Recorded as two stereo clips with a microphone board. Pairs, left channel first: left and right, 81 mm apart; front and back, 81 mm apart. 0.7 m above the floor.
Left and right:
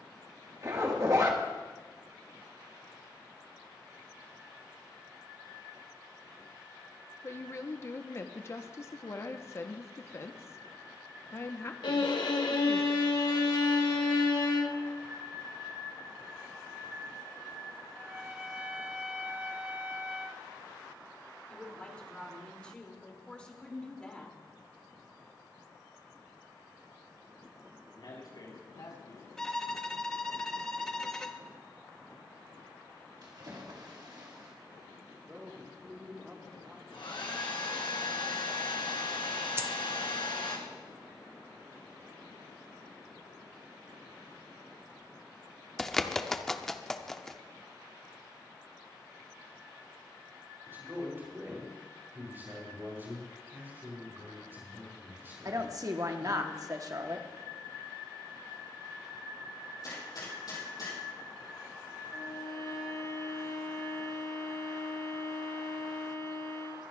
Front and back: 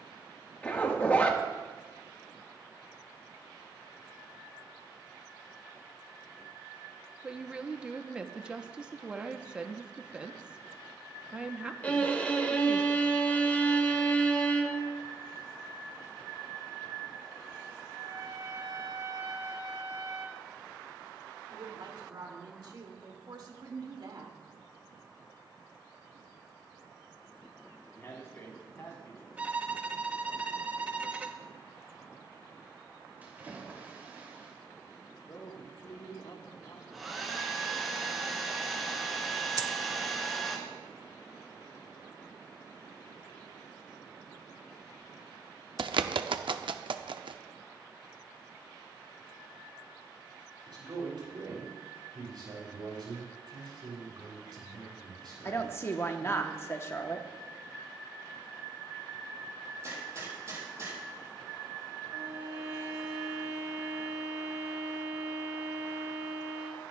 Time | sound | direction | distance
0.6 | a zipper | 65° right | 1.4 m
7.2 | a woman speaking | 115° left | 0.8 m
11.8 | a violin | 70° left | 1.4 m
18.0 | a trumpet | 160° right | 4 m
21.5 | a woman speaking | 165° left | 2.5 m
27.9 | a man speaking | 60° left | 7 m
29.4 | a violin | 155° left | 0.8 m
33.2 | a splash | 115° right | 3 m
35.3 | a man speaking | 20° right | 1.3 m
36.9 | a hair dryer | 90° left | 2.5 m
39.6 | a dropped coin | 145° right | 0.5 m
45.8 | a bird | 175° left | 0.6 m
50.7 | a man speaking | 150° right | 7 m
55.5 | a woman speaking | 55° right | 1.0 m
59.8 | a gunshot | 130° left | 5 m
62.1 | a violin | 135° left | 3.5 m